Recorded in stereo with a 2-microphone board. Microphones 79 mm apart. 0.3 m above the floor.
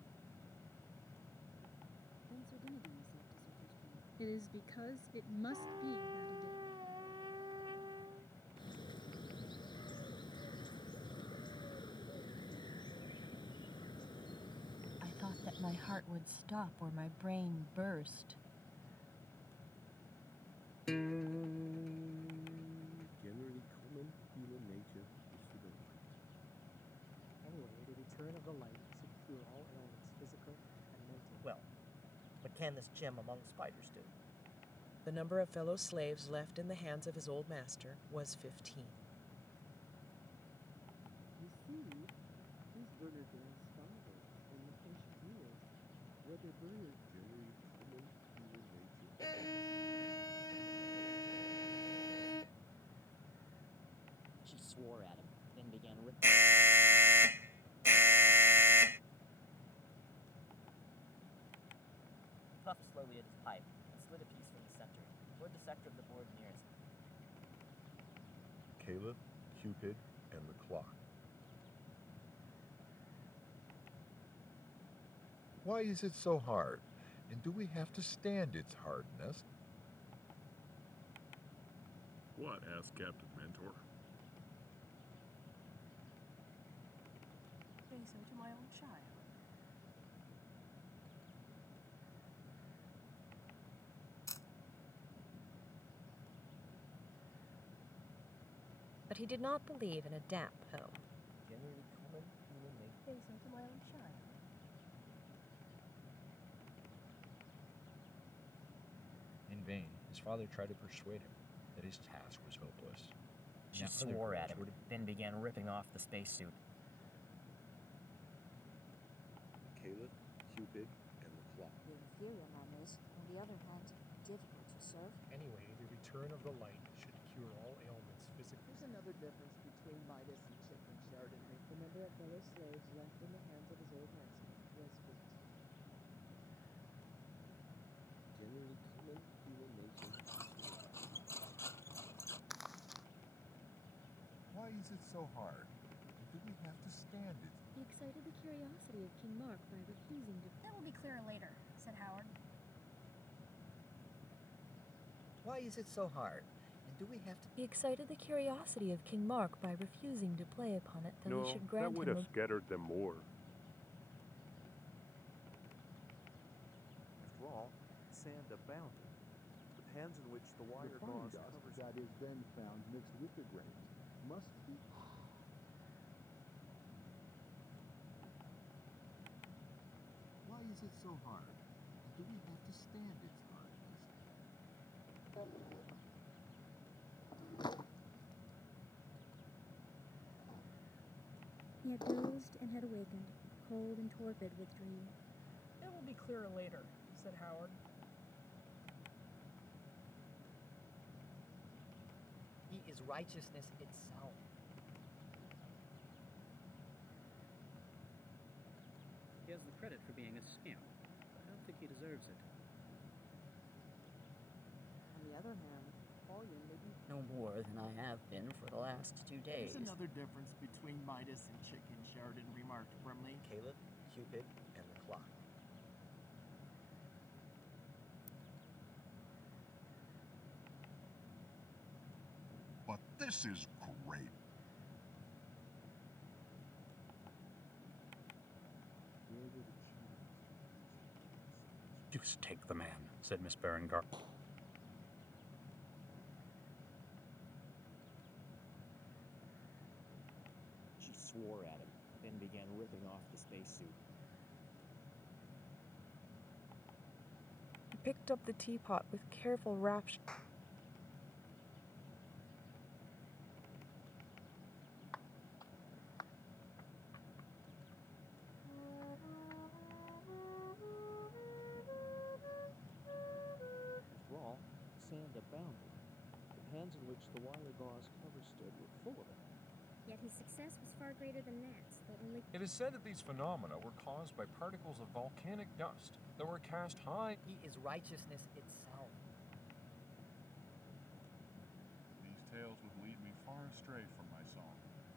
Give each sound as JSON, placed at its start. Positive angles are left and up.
{"t": 2.3, "sound": "a woman speaking", "side_deg": 65}
{"t": 4.2, "sound": "a woman speaking", "side_deg": 55}
{"t": 5.5, "sound": "a trumpet", "side_deg": -75}
{"t": 8.6, "sound": "a bird", "side_deg": 75}
{"t": 15.0, "sound": "a woman speaking", "side_deg": -20}
{"t": 20.9, "sound": "a guitar", "side_deg": 5}
{"t": 23.2, "sound": "a man speaking", "side_deg": 25}
{"t": 27.4, "sound": "a man speaking", "side_deg": 40}
{"t": 31.4, "sound": "a man speaking", "side_deg": -30}
{"t": 35.1, "sound": "a woman speaking", "side_deg": -5}
{"t": 41.4, "sound": "a woman speaking", "side_deg": -60}
{"t": 47.1, "sound": "a man speaking", "side_deg": -35}
{"t": 49.2, "sound": "a violin", "side_deg": 50}
{"t": 54.5, "sound": "a man speaking", "side_deg": 0}
{"t": 56.2, "sound": "an alarm", "side_deg": -30}
{"t": 62.5, "sound": "a man speaking", "side_deg": 30}
{"t": 68.7, "sound": "a man speaking", "side_deg": -25}
{"t": 75.7, "sound": "a man speaking", "side_deg": 15}
{"t": 82.4, "sound": "a man speaking", "side_deg": -25}
{"t": 87.9, "sound": "a woman speaking", "side_deg": -35}
{"t": 94.3, "sound": "a camera shutter", "side_deg": 40}
{"t": 99.1, "sound": "a woman speaking", "side_deg": -20}
{"t": 101.5, "sound": "a man speaking", "side_deg": -35}
{"t": 103.1, "sound": "a woman speaking", "side_deg": 35}
{"t": 109.5, "sound": "a man speaking", "side_deg": -5}
{"t": 113.7, "sound": "a man speaking", "side_deg": -25}
{"t": 119.7, "sound": "a man speaking", "side_deg": 5}
{"t": 121.8, "sound": "a woman speaking", "side_deg": 80}
{"t": 125.3, "sound": "a man speaking", "side_deg": 0}
{"t": 128.7, "sound": "a woman speaking", "side_deg": 10}
{"t": 131.7, "sound": "a woman speaking", "side_deg": -45}
{"t": 138.3, "sound": "a man speaking", "side_deg": 70}
{"t": 140.0, "sound": "a squeak", "side_deg": 35}
{"t": 142.5, "sound": "crumpling", "side_deg": 0}
{"t": 144.5, "sound": "a man speaking", "side_deg": 40}
{"t": 147.8, "sound": "a woman speaking", "side_deg": -15}
{"t": 150.6, "sound": "a woman speaking", "side_deg": -35}
{"t": 155.4, "sound": "a man speaking", "side_deg": 5}
{"t": 157.6, "sound": "a woman speaking", "side_deg": -20}
{"t": 161.3, "sound": "a man speaking", "side_deg": 20}
{"t": 167.2, "sound": "a man speaking", "side_deg": 40}
{"t": 170.8, "sound": "a man speaking", "side_deg": 85}
{"t": 174.9, "sound": "breathing", "side_deg": -60}
{"t": 180.5, "sound": "a man speaking", "side_deg": 60}
{"t": 185.4, "sound": "a drawer", "side_deg": 65}
{"t": 191.8, "sound": "a woman speaking", "side_deg": 40}
{"t": 195.8, "sound": "a woman speaking", "side_deg": 35}
{"t": 202.7, "sound": "a man speaking", "side_deg": 15}
{"t": 209.5, "sound": "a man speaking", "side_deg": -20}
{"t": 215.1, "sound": "a woman speaking", "side_deg": 60}
{"t": 217.1, "sound": "a woman speaking", "side_deg": -25}
{"t": 219.6, "sound": "a woman speaking", "side_deg": 30}
{"t": 223.3, "sound": "a man speaking", "side_deg": -5}
{"t": 228.3, "sound": "a ringtone", "side_deg": -65}
{"t": 232.9, "sound": "a man speaking", "side_deg": -15}
{"t": 239.3, "sound": "a man speaking", "side_deg": 30}
{"t": 242.1, "sound": "a man speaking", "side_deg": -20}
{"t": 244.1, "sound": "a gunshot", "side_deg": -70}
{"t": 251.0, "sound": "a man speaking", "side_deg": 30}
{"t": 257.9, "sound": "a woman speaking", "side_deg": 25}
{"t": 260.3, "sound": "a clap", "side_deg": 10}
{"t": 265.1, "sound": "footsteps", "side_deg": 10}
{"t": 268.6, "sound": "a flute", "side_deg": 80}
{"t": 274.1, "sound": "a man speaking", "side_deg": 5}
{"t": 280.1, "sound": "a woman speaking", "side_deg": -25}
{"t": 282.5, "sound": "a man speaking", "side_deg": -5}
{"t": 287.5, "sound": "a man speaking", "side_deg": -20}
{"t": 292.1, "sound": "a man speaking", "side_deg": -35}